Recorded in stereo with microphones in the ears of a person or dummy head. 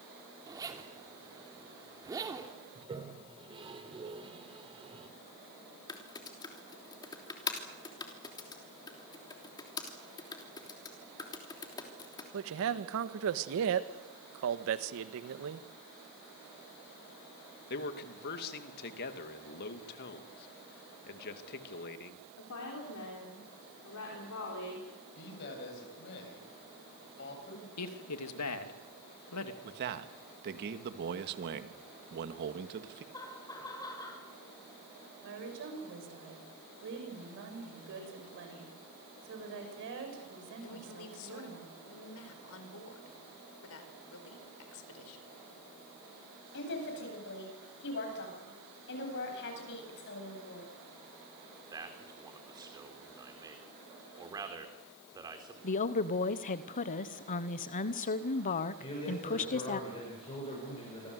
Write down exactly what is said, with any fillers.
But you haven't conquered us yet, called Betsy indignantly. They were conversing together in low tones and gesticulating. A fine of men, a rotten volley. Be that as it may, Walter. If it is bad, let it. With that, they gave the boy a swing, one holding to the feet. I returned wisdom, leaving me money and goods in plenty, so that I dared to present myself leave certain map on board that relief expedition. Indefatigably, he worked on, and the work had to be its own reward. That is one of the stones I made, or rather, that I suppose. The older boys had put us on this uncertain bark and pushed us out.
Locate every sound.
0.5 s a zipper: 20° right (ahead or behind), 2.5 m
2.8 s a toilet flushing: 25° right (ahead or behind), 3 m
5.9 s typing on a keyboard: 20° left (ahead or behind), 3.5 m
12.3 s a man speaking: 70° right (ahead or behind), 1.6 m
17.7 s a man speaking: 55° left (ahead or behind), 2.5 m
22.4 s a woman speaking: 80° left, 5.5 m
25.1 s a man speaking: 55° left (ahead or behind), 9 m
27.8 s a man speaking: 85° left, 2.5 m
29.6 s a man speaking: 55° right (ahead or behind), 2 m
33.1 s laughter: 20° left (ahead or behind), 9 m
35.2 s a woman speaking: 65° right (ahead or behind), 7.5 m
40.6 s a woman speaking: 80° left, 5 m
46.5 s a woman speaking: 65° left (ahead or behind), 8.5 m
51.7 s a man speaking: 20° right (ahead or behind), 4 m
55.6 s a woman speaking: 40° left (ahead or behind), 1.0 m
58.8 s a man speaking: 30° left (ahead or behind), 7 m